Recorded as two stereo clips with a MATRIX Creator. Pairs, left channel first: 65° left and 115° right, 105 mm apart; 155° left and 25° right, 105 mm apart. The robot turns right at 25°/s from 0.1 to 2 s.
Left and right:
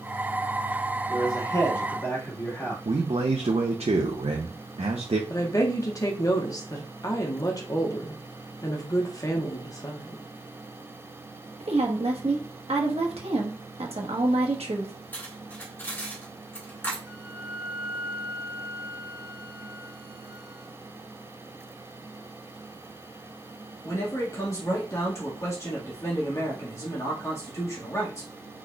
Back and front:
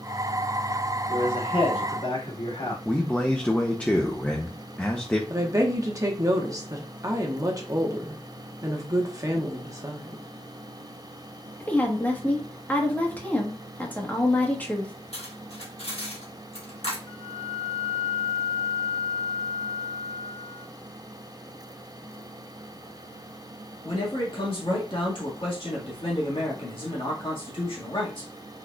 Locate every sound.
1.1 s a man speaking: 115° left, 1.9 m; by 2.8 s 135° left, 1.9 m
2.9 s a man speaking: 125° right, 0.7 m
5.3 s a woman speaking: 25° left, 1.0 m
11.6 s a woman speaking: 130° right, 1.3 m
15.1 s cutlery clinking: 135° left, 1.7 m
17.1 s a flute: 160° left, 2 m
23.8 s a man speaking: 125° left, 1.7 m